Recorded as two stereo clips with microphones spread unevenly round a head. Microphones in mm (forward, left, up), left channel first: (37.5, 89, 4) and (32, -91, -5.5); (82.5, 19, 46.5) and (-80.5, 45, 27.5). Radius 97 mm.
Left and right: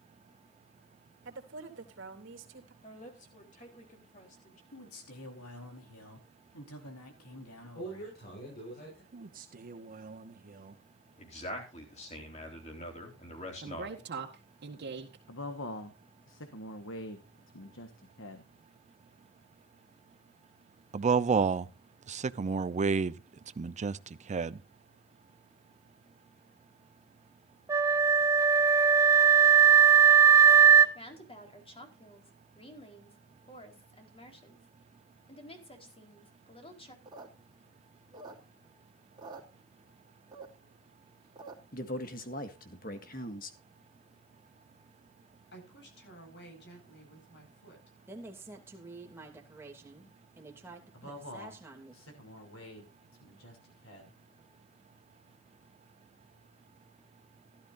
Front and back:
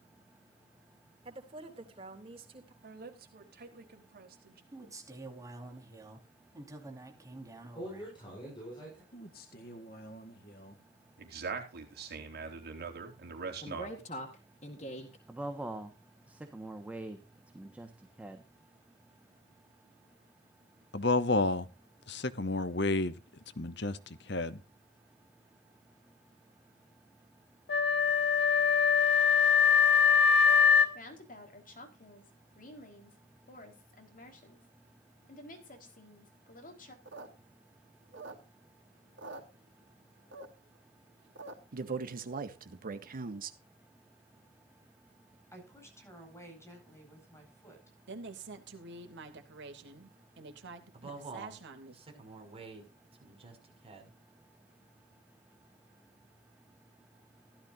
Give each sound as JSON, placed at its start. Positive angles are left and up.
{"t": 1.2, "sound": "a woman speaking", "azimuth_deg": -125, "distance_m": 3.0}
{"t": 2.8, "sound": "a woman speaking", "azimuth_deg": 145, "distance_m": 4.0}
{"t": 4.7, "sound": "a man speaking", "azimuth_deg": 100, "distance_m": 4.5}
{"t": 7.8, "sound": "a man speaking", "azimuth_deg": 55, "distance_m": 7.0}
{"t": 9.1, "sound": "a man speaking", "azimuth_deg": -50, "distance_m": 1.6}
{"t": 11.2, "sound": "a man speaking", "azimuth_deg": 150, "distance_m": 4.0}
{"t": 13.6, "sound": "a woman speaking", "azimuth_deg": -65, "distance_m": 1.8}
{"t": 15.3, "sound": "a man speaking", "azimuth_deg": 85, "distance_m": 1.4}
{"t": 20.9, "sound": "a man speaking", "azimuth_deg": -40, "distance_m": 0.8}
{"t": 27.7, "sound": "a flute", "azimuth_deg": -20, "distance_m": 2.0}
{"t": 30.9, "sound": "a woman speaking", "azimuth_deg": 30, "distance_m": 4.5}
{"t": 37.0, "sound": "a squeak", "azimuth_deg": -160, "distance_m": 3.0}
{"t": 41.7, "sound": "a man speaking", "azimuth_deg": 135, "distance_m": 1.8}
{"t": 45.5, "sound": "a woman speaking", "azimuth_deg": 65, "distance_m": 9.5}
{"t": 48.1, "sound": "a woman speaking", "azimuth_deg": -170, "distance_m": 2.5}
{"t": 50.9, "sound": "a man speaking", "azimuth_deg": 115, "distance_m": 6.0}